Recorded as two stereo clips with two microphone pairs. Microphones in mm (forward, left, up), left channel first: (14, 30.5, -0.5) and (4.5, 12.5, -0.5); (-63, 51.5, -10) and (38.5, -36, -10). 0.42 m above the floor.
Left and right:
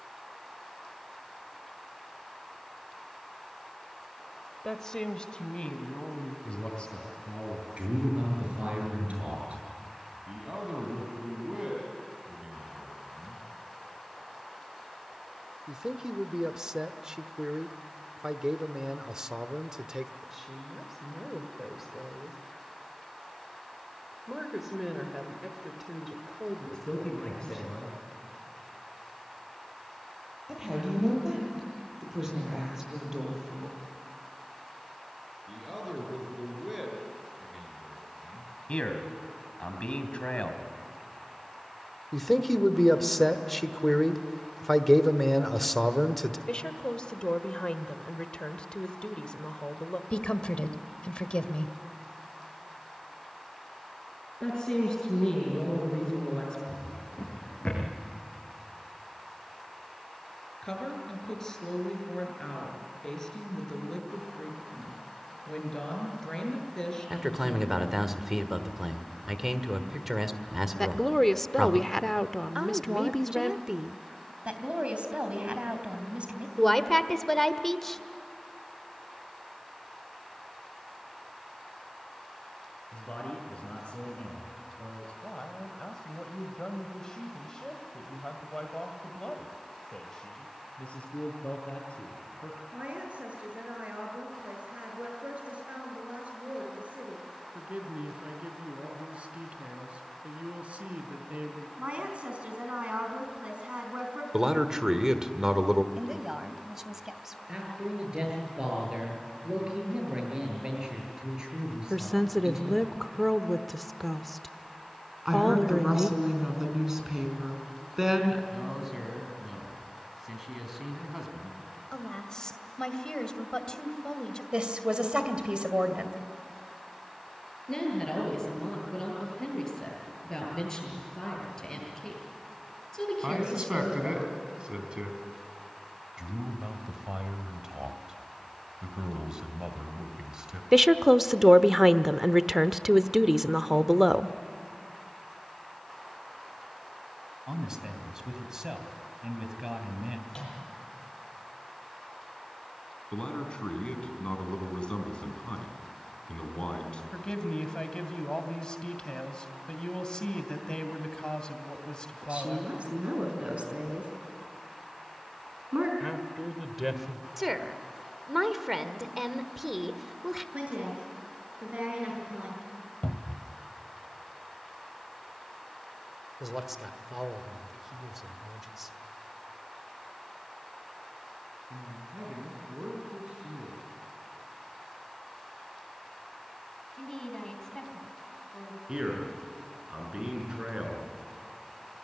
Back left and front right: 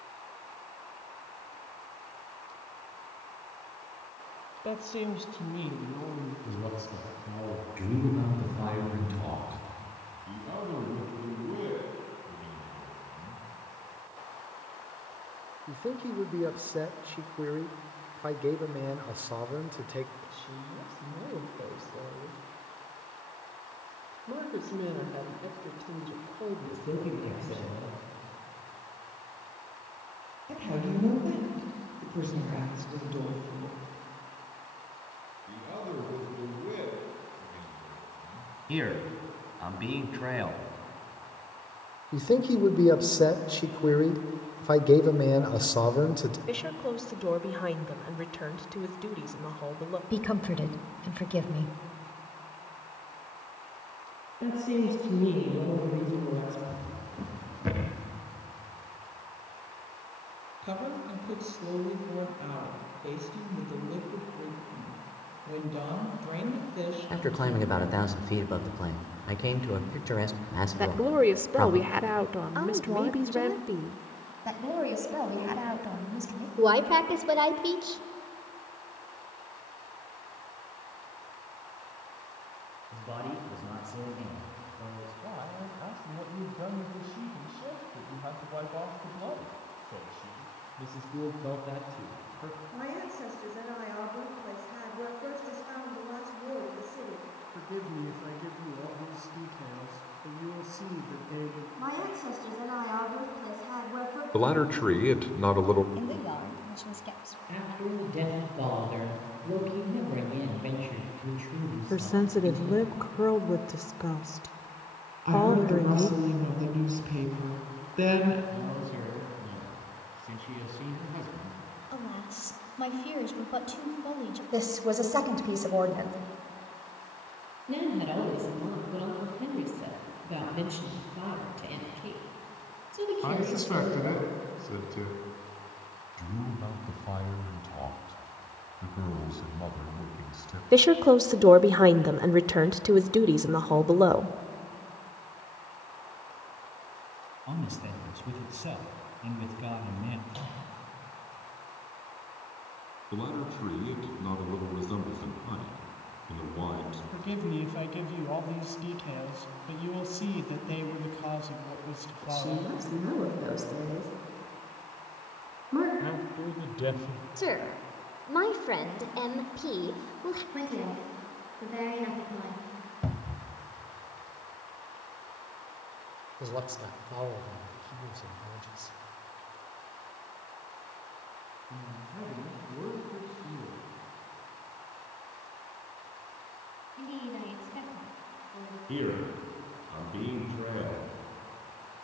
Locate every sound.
4.6 s a woman speaking: 130° left, 1.5 m; by 6.3 s 85° left, 3.5 m
6.5 s a man speaking: 115° left, 5 m
7.8 s a man speaking: 115° right, 7.5 m
10.3 s a man speaking: 65° right, 3.5 m
15.7 s a man speaking: 105° right, 0.9 m
20.2 s a woman speaking: 40° right, 1.8 m
26.6 s a man speaking: 120° left, 5 m
30.5 s a woman speaking: 50° right, 9.5 m
35.5 s a man speaking: 35° right, 7 m
38.7 s a man speaking: 40° left, 3 m
42.1 s a man speaking: 140° left, 1.3 m
46.5 s a woman speaking: 55° left, 1.5 m
50.1 s a woman speaking: 65° left, 1.5 m
54.4 s a woman speaking: 115° left, 6.5 m
56.7 s a drawer: 20° left, 6 m
60.6 s a woman speaking: 5° right, 6 m
67.1 s a man speaking: 175° left, 1.6 m
70.8 s a woman speaking: 10° left, 0.9 m
72.5 s a woman speaking: 85° right, 0.9 m
74.5 s a woman speaking: 105° right, 3 m
76.6 s a woman speaking: 10° right, 1.4 m
82.9 s a man speaking: 20° left, 6 m
85.2 s a man speaking: straight ahead, 2 m
90.8 s a man speaking: 45° left, 5 m
92.7 s a woman speaking: 110° right, 6 m
97.5 s a man speaking: 110° right, 4 m
101.8 s a woman speaking: 100° right, 4 m
104.3 s a man speaking: 155° right, 1.6 m
105.9 s a woman speaking: 175° left, 1.9 m
107.5 s a man speaking: 65° right, 7.5 m
111.9 s a woman speaking: 145° left, 0.8 m
115.2 s a woman speaking: 50° right, 4.5 m
118.5 s a man speaking: 40° right, 4 m
121.9 s a woman speaking: 115° left, 2.5 m
124.5 s a woman speaking: 95° right, 2.5 m
127.7 s a woman speaking: 5° right, 9.5 m
133.2 s a man speaking: 160° right, 4 m
136.2 s a man speaking: 170° right, 2 m
140.7 s a woman speaking: 55° right, 0.8 m
147.5 s a man speaking: 60° right, 3 m
150.3 s a microwave: straight ahead, 7.5 m
153.1 s a man speaking: 100° left, 4.5 m
157.1 s a man speaking: 110° left, 2.5 m
162.2 s a woman speaking: 105° right, 5 m
166.0 s a man speaking: 160° left, 1.8 m
167.4 s a woman speaking: 165° left, 1.5 m
170.5 s a woman speaking: 115° right, 7 m
173.0 s a cupboard door: 55° left, 0.9 m
176.4 s a man speaking: 45° right, 1.8 m
181.7 s a man speaking: 120° right, 4.5 m
187.0 s a woman speaking: 125° left, 3.5 m
188.9 s a man speaking: 75° right, 6.5 m